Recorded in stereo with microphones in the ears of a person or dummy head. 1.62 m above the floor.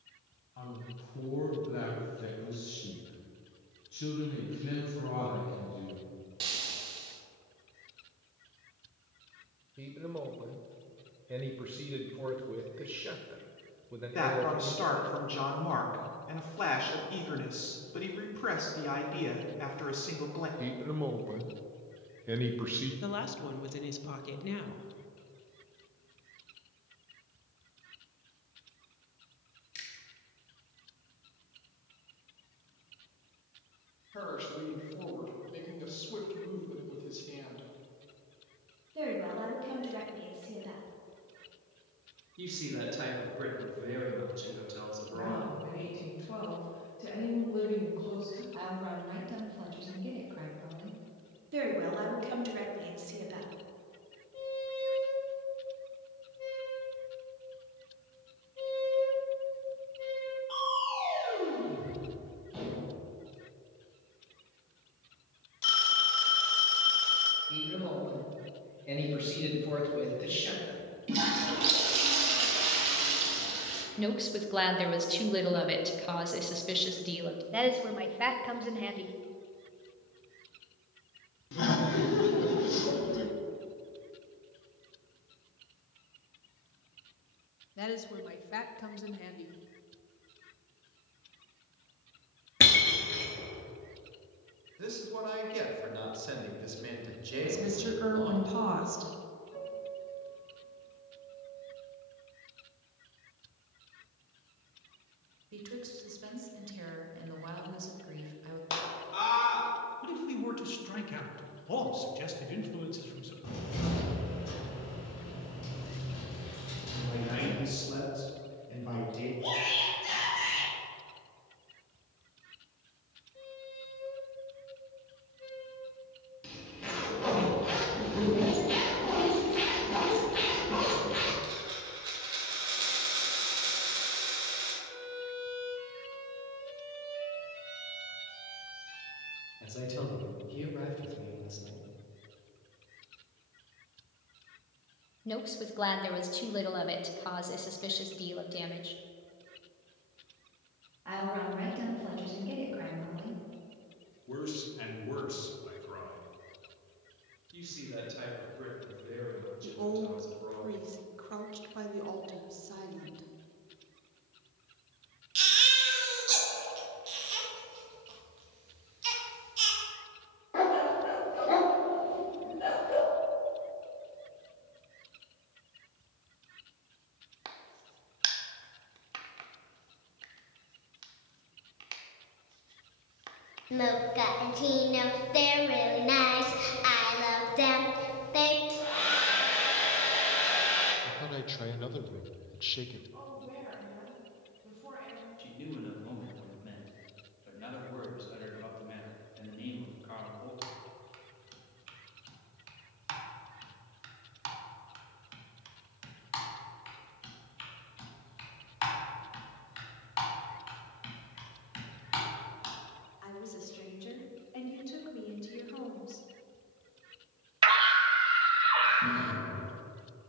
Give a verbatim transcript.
Out of poor black feckless sheep, children a Glenfarada can do. Keeping them open, and he proceeded forthwith to shut them with an That brought a start from John Mark, and a flash of eagerness, but he repressed the idea after a single glance. Keeping them open, and he proceeded. The last one was in his pocket now. Parrish leaned forward, making a swift movement with his hand. Very well, I will come directly as soon as. You see that type of Briton very much in hotels abroad. Now, in eighteen twelve, to anyone living close to... I'll run right down Fletcher's and get it, cried Polly. Very well, I will come directly and see about it. Keeping them open, and he proceeded forthwith to shut them. Noakes was glad there was too little of it to cause a suspicious deal of... That is where my fat comes in handy. That is where my fat comes in handy. This is what I get for not sending this man to jail. As Mister Irwin paused. Betwixt suspense and terror and the wildness of grief, I would... Ah! What if we were to strike out all suggestive influences from some... By night he slept, and by day... What are you doing? As I tell you, he arrived with me last night. Noakes was glad there was too little of it to cause a suspicious deal of damage. I'll run right down Fletcher's and get it, cried Polly. Worse and worse, I cried. You see that type of Briton very much in hotels abroad. The old priest crouched by the altar, silent. Mocha and Tino, they're really nice. I love them. They... I thought I'd try another room and shake it. Oh, where, Anne? Before Anne... She knew in a moment what it meant, but not a word was uttered about the matter and the name of Carl Bolton. I was a stranger, and you took me into your homes.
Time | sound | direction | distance
0.6 | a woman speaking | 55° left (ahead or behind) | 1.3 m
6.4 | frying | 30° right (ahead or behind) | 0.8 m
9.8 | a man speaking | 10° right (ahead or behind) | 0.5 m
14.2 | a man speaking | 40° left (ahead or behind) | 0.7 m
20.6 | a man speaking | 10° right (ahead or behind) | 0.5 m
23.0 | a woman speaking | 60° left (ahead or behind) | 0.7 m
29.8 | chewing | 30° left (ahead or behind) | 0.8 m
34.1 | a woman speaking | 40° left (ahead or behind) | 2.5 m
39.0 | a woman speaking | 30° right (ahead or behind) | 1.4 m
42.4 | a man speaking | 70° right (ahead or behind) | 1.4 m
45.1 | a woman speaking | 55° left (ahead or behind) | 1.6 m
48.5 | a woman speaking | 25° right (ahead or behind) | 1.7 m
51.5 | a woman speaking | 65° right (ahead or behind) | 1.6 m
54.3 | a squeak | 25° left (ahead or behind) | 1.3 m
60.5 | crushing | centre (ahead or behind) | 3 m
65.6 | a phone ringing | 65° left (ahead or behind) | 1.8 m
67.5 | a man speaking | 10° left (ahead or behind) | 2.5 m
71.1 | a toilet flushing | 40° right (ahead or behind) | 1.7 m
74.0 | a woman speaking | 5° right (ahead or behind) | 0.9 m
77.5 | a woman speaking | 5° right (ahead or behind) | 0.6 m
81.5 | laughter | 65° left (ahead or behind) | 1.1 m
87.8 | a woman speaking | 70° left (ahead or behind) | 0.5 m
92.6 | breaking glass | 15° left (ahead or behind) | 1.7 m
94.8 | a man speaking | 90° right | 1.4 m
97.4 | a woman speaking | 65° right (ahead or behind) | 1.0 m
99.5 | a piano | 80° left | 3 m
105.5 | a woman speaking | 80° right | 1.3 m
108.7 | a scream | 75° left (ahead or behind) | 3 m
110.0 | a man speaking | 55° left (ahead or behind) | 1.3 m
113.4 | a cupboard door | 85° left | 3 m
116.9 | a man speaking | 85° left | 3 m
119.4 | a shout | 75° left (ahead or behind) | 3 m
123.3 | a squeak | 40° left (ahead or behind) | 1.3 m
126.4 | a zipper | 5° left (ahead or behind) | 1.9 m
131.4 | a dropped coin | 25° right (ahead or behind) | 2.0 m
134.8 | a violin | 10° right (ahead or behind) | 2.5 m
139.6 | a man speaking | 80° left | 1.9 m
145.2 | a woman speaking | 20° left (ahead or behind) | 0.7 m
151.1 | a woman speaking | 15° right (ahead or behind) | 3 m
154.3 | a man speaking | 90° left | 1.4 m
157.5 | a man speaking | 60° right (ahead or behind) | 2 m
159.6 | a woman speaking | 75° right (ahead or behind) | 0.8 m
165.3 | a baby crying | 40° right (ahead or behind) | 1.3 m
170.5 | a dog barking | 45° left (ahead or behind) | 1.7 m
177.4 | a crack | 25° right (ahead or behind) | 0.5 m
183.7 | singing | 55° left (ahead or behind) | 0.7 m
188.7 | a hair dryer | 10° left (ahead or behind) | 1.2 m
191.0 | a man speaking | 25° left (ahead or behind) | 0.5 m
193.1 | a woman speaking | 15° right (ahead or behind) | 2.5 m
195.4 | a man speaking | 50° left (ahead or behind) | 2 m
200.6 | typing on a keyboard | 75° right (ahead or behind) | 1.0 m
206.3 | typing on a keyboard | 35° left (ahead or behind) | 1.9 m
213.2 | a woman speaking | 75° left (ahead or behind) | 1.2 m
217.6 | a scream | 30° right (ahead or behind) | 1.0 m